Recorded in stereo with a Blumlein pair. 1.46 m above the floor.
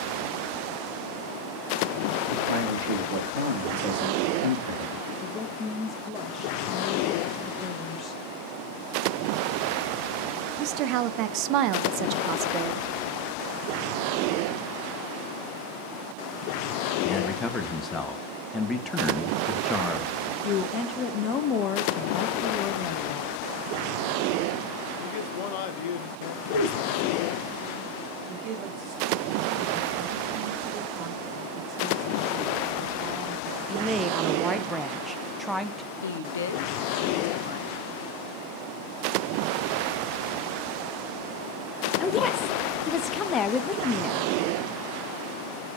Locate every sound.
2.3 s a man speaking: 70° right, 5.5 m
5.2 s a woman speaking: 30° left, 1.3 m
10.6 s a woman speaking: 40° right, 0.7 m
17.0 s a man speaking: 15° left, 0.9 m
20.4 s a woman speaking: 35° left, 1.3 m
25.0 s a man speaking: 45° left, 0.9 m
26.5 s a woman speaking: 50° left, 1.8 m
28.3 s a woman speaking: 35° right, 2 m
33.7 s a woman speaking: straight ahead, 0.8 m
36.0 s a woman speaking: 60° left, 1.1 m
42.0 s a woman speaking: 25° left, 1.0 m